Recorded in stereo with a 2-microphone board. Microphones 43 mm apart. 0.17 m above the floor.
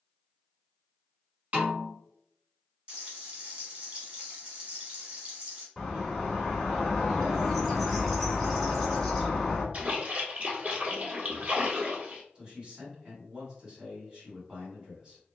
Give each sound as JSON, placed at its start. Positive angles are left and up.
{"t": 1.5, "sound": "a snare drum", "side_deg": -35, "distance_m": 1.5}
{"t": 2.9, "sound": "frying", "side_deg": -30, "distance_m": 0.9}
{"t": 5.8, "sound": "a bird", "side_deg": 5, "distance_m": 1.1}
{"t": 9.7, "sound": "a splash", "side_deg": -40, "distance_m": 1.1}
{"t": 12.3, "sound": "a man speaking", "side_deg": -25, "distance_m": 1.6}